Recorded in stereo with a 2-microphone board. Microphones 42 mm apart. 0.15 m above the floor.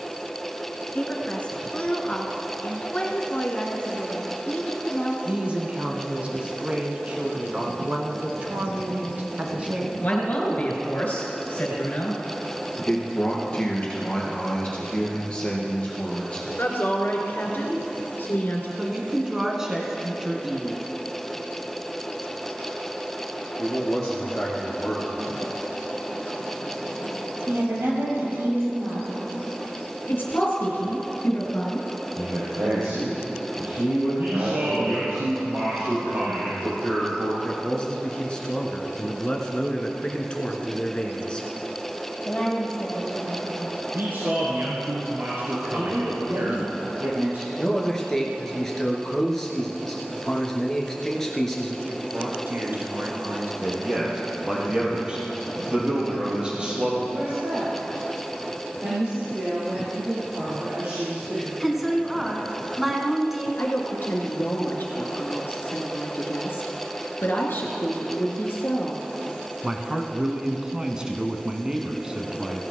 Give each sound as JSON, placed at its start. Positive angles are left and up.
{"t": 0.8, "sound": "a woman speaking", "side_deg": 30, "distance_m": 1.5}
{"t": 5.2, "sound": "a woman speaking", "side_deg": -30, "distance_m": 1.5}
{"t": 10.0, "sound": "a man speaking", "side_deg": 40, "distance_m": 2.5}
{"t": 12.9, "sound": "a man speaking", "side_deg": 25, "distance_m": 3.5}
{"t": 16.6, "sound": "a woman speaking", "side_deg": 50, "distance_m": 2.5}
{"t": 18.8, "sound": "a woman speaking", "side_deg": -10, "distance_m": 1.3}
{"t": 23.6, "sound": "a man speaking", "side_deg": 15, "distance_m": 3.5}
{"t": 27.5, "sound": "a woman speaking", "side_deg": -65, "distance_m": 4.5}
{"t": 30.1, "sound": "a woman speaking", "side_deg": 55, "distance_m": 3.0}
{"t": 32.2, "sound": "a man speaking", "side_deg": -65, "distance_m": 4.0}
{"t": 34.2, "sound": "a man speaking", "side_deg": -60, "distance_m": 3.0}
{"t": 37.4, "sound": "a man speaking", "side_deg": 20, "distance_m": 1.4}
{"t": 42.2, "sound": "a woman speaking", "side_deg": 20, "distance_m": 4.0}
{"t": 43.9, "sound": "a man speaking", "side_deg": -55, "distance_m": 1.9}
{"t": 45.7, "sound": "a man speaking", "side_deg": -50, "distance_m": 3.5}
{"t": 47.6, "sound": "a man speaking", "side_deg": 10, "distance_m": 2.0}
{"t": 51.9, "sound": "a man speaking", "side_deg": -55, "distance_m": 2.0}
{"t": 53.6, "sound": "a man speaking", "side_deg": -20, "distance_m": 4.0}
{"t": 57.1, "sound": "a woman speaking", "side_deg": -50, "distance_m": 2.5}
{"t": 61.6, "sound": "a woman speaking", "side_deg": -5, "distance_m": 1.7}
{"t": 63.6, "sound": "a woman speaking", "side_deg": 55, "distance_m": 2.0}
{"t": 69.6, "sound": "a man speaking", "side_deg": -15, "distance_m": 1.2}